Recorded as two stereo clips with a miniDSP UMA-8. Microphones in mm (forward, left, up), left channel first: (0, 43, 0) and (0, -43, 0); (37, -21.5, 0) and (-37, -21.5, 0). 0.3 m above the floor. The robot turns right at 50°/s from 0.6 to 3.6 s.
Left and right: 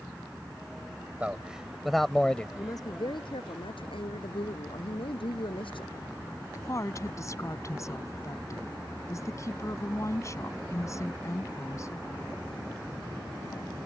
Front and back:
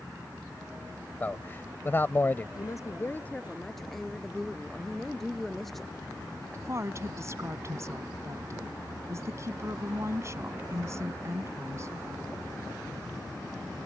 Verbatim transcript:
So, without more ado. You must be very careful not to anger the guru, or he may do you a mischief. Forge had described himself that day as the keeper of a wine shop in Saint Antoine's.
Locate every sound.
1.2 s a man speaking: 35° right; by 2.5 s 25° left
2.5 s a woman speaking: 35° left; by 5.9 s 85° left
6.5 s a woman speaking: 135° left